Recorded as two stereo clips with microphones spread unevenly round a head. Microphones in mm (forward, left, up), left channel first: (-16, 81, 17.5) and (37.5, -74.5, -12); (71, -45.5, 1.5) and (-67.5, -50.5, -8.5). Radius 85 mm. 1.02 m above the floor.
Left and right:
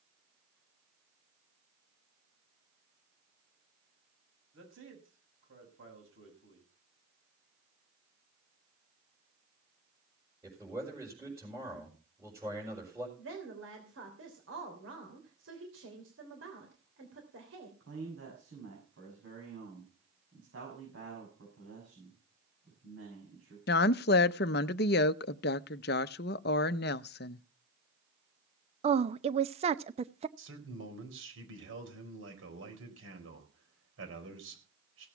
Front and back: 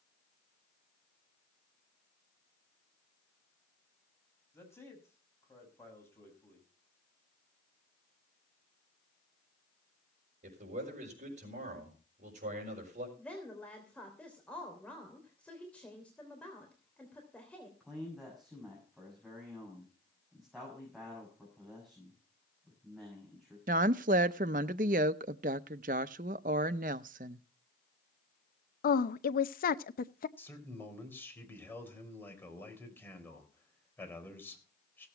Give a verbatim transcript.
That's it, cried Philos joyfully. If the weather is good tomorrow, we'll try another flood. Then the lad thought this all wrong, so he changed them about and put the hay, claimed that sumac for his very own, and stoutly battled for possession with many interesting. John fled from under the yoke of Doctor Joshua R. Nelson. Oh, it was such a pathetic. Certain moments she beheld him like a lighted candle. At others,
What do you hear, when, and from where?
4.5 s a man speaking: 70° right, 7 m
10.4 s a man speaking: 145° right, 5.5 m
13.2 s a woman speaking: 80° right, 3 m
17.8 s a man speaking: 90° right, 7 m
23.7 s a woman speaking: 145° left, 0.6 m
28.8 s a woman speaking: 20° right, 0.8 m
30.4 s a man speaking: 75° right, 4.5 m